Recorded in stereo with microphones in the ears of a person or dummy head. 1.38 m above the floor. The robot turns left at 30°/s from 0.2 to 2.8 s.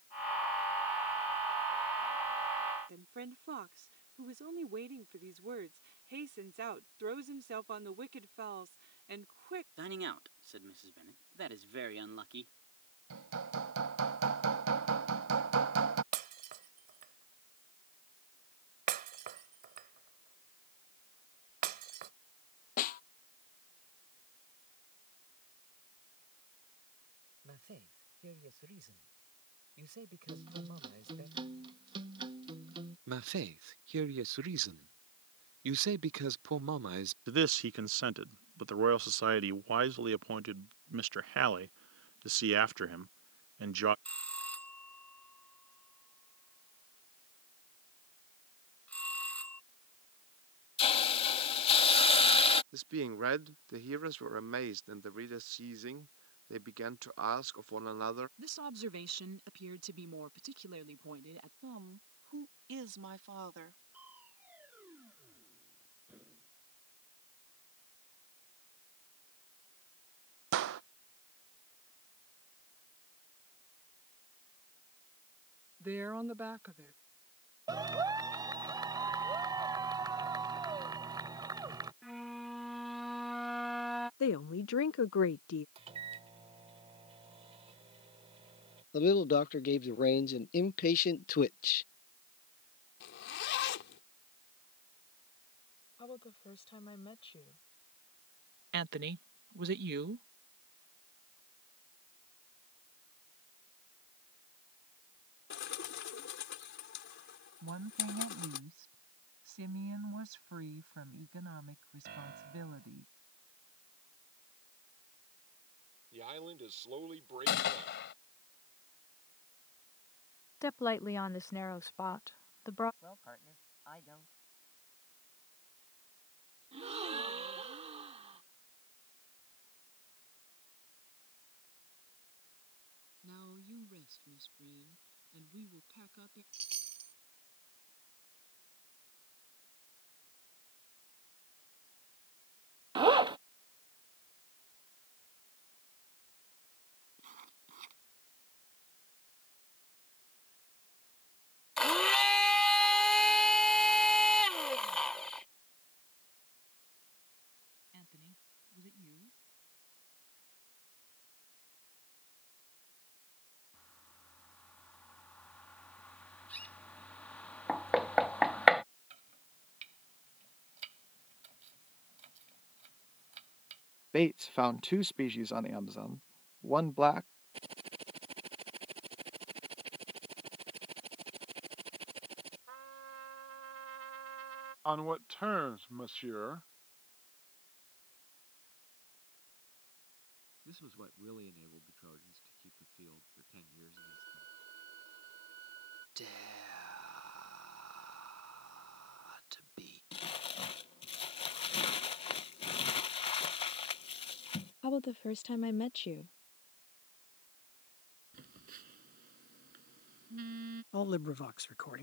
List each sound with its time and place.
2.9 s a woman speaking: 55° right (ahead or behind)
9.8 s a man speaking: 60° right (ahead or behind)
13.1 s hammering: 85° right
16.1 s breaking glass: 50° right (ahead or behind)
22.8 s a snare drum: 50° left (ahead or behind)
27.4 s a man speaking: 55° right (ahead or behind)
30.3 s a guitar: 25° right (ahead or behind)
33.1 s a man speaking: 70° right (ahead or behind)
37.3 s a man speaking: 65° right (ahead or behind)
44.0 s a bell: 5° left (ahead or behind)
50.8 s a hiss: 35° left (ahead or behind)
52.7 s a man speaking: 65° right (ahead or behind)
58.4 s a woman speaking: 85° right
61.6 s a woman speaking: 65° right (ahead or behind)
63.9 s crushing: 15° right (ahead or behind)
70.5 s a gunshot: 70° right (ahead or behind)
75.8 s a woman speaking: 5° right (ahead or behind)
77.7 s a clap: 25° right (ahead or behind)
82.0 s a flute: 5° right (ahead or behind)
84.2 s a woman speaking: 65° left (ahead or behind)
85.8 s a microwave: 30° right (ahead or behind)
88.9 s a man speaking: 50° left (ahead or behind)
93.0 s a zipper: 60° left (ahead or behind)
96.0 s a woman speaking: 25° left (ahead or behind)
98.7 s a woman speaking: 55° right (ahead or behind)
105.5 s a bird: 55° left (ahead or behind)
107.6 s a woman speaking: 75° right (ahead or behind)
112.0 s a piano: 55° right (ahead or behind)
116.1 s a man speaking: 35° right (ahead or behind)
117.5 s a gunshot: 65° left (ahead or behind)
120.6 s a woman speaking: 15° left (ahead or behind)
123.0 s a woman speaking: 5° left (ahead or behind)
126.7 s a gasp: 35° right (ahead or behind)
133.2 s a woman speaking: 55° right (ahead or behind)
136.5 s a chime: 35° right (ahead or behind)
142.9 s a zipper: 30° right (ahead or behind)
147.2 s writing: 40° right (ahead or behind)
151.8 s a blender: 5° left (ahead or behind)
157.9 s a woman speaking: 55° right (ahead or behind)
163.7 s a bird: 5° left (ahead or behind)
167.7 s knocking: centre (ahead or behind)
169.1 s chopping: 35° right (ahead or behind)
174.1 s a man speaking: centre (ahead or behind)
177.5 s typing on a keyboard: 30° right (ahead or behind)
182.7 s a trumpet: 75° right (ahead or behind)
184.8 s a man speaking: 10° right (ahead or behind)
190.7 s a man speaking: 80° right
194.0 s a violin: 60° right (ahead or behind)
196.2 s whispering: 80° right
200.1 s crumpling: 25° left (ahead or behind)
204.8 s a woman speaking: 40° left (ahead or behind)
208.3 s a phone buzzing: 45° right (ahead or behind)
210.9 s a man speaking: 50° left (ahead or behind)